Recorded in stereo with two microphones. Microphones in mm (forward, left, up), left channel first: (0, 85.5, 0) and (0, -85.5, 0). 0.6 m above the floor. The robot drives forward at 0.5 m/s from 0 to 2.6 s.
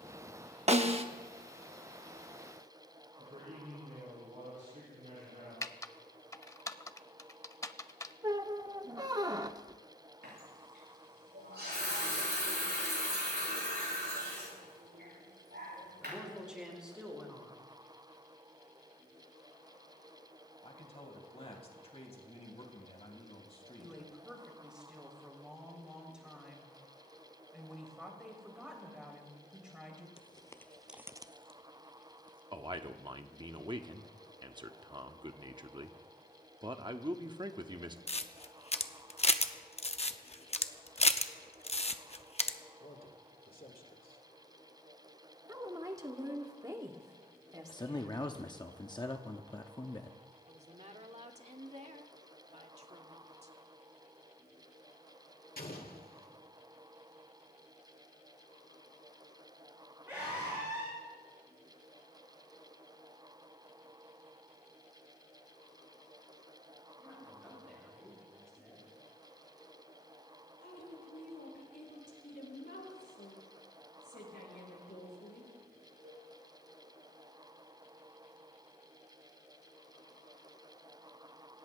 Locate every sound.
0.7 s a snare drum: 40° right (ahead or behind), 0.9 m; by 1.1 s 35° right (ahead or behind), 0.9 m
3.2 s a man speaking: 45° right (ahead or behind), 6.5 m
5.6 s typing on a keyboard: 20° left (ahead or behind), 0.6 m
8.2 s a squeak: 25° right (ahead or behind), 0.5 m
10.2 s a running tap: 85° right, 9.5 m
16.0 s a man speaking: 5° right (ahead or behind), 5.5 m
20.6 s a man speaking: 35° left (ahead or behind), 3 m
23.8 s a woman speaking: 5° right (ahead or behind), 3 m
30.2 s footsteps: 35° left (ahead or behind), 0.7 m; by 32.4 s 55° right (ahead or behind), 1.1 m
32.5 s a man speaking: 25° right (ahead or behind), 0.8 m
38.1 s a camera shutter: 40° left (ahead or behind), 0.7 m
42.8 s a man speaking: 60° left (ahead or behind), 2.5 m
45.5 s a woman speaking: 20° right (ahead or behind), 1.4 m
47.7 s a man speaking: 25° left (ahead or behind), 0.7 m
50.5 s a woman speaking: 40° right (ahead or behind), 1.3 m
55.6 s an explosion: 60° left (ahead or behind), 1.5 m
60.1 s a scream: 10° right (ahead or behind), 9.5 m
67.0 s a man speaking: 5° left (ahead or behind), 7 m
70.6 s a woman speaking: 70° left (ahead or behind), 6 m
76.0 s a cowbell: 85° right, 3.5 m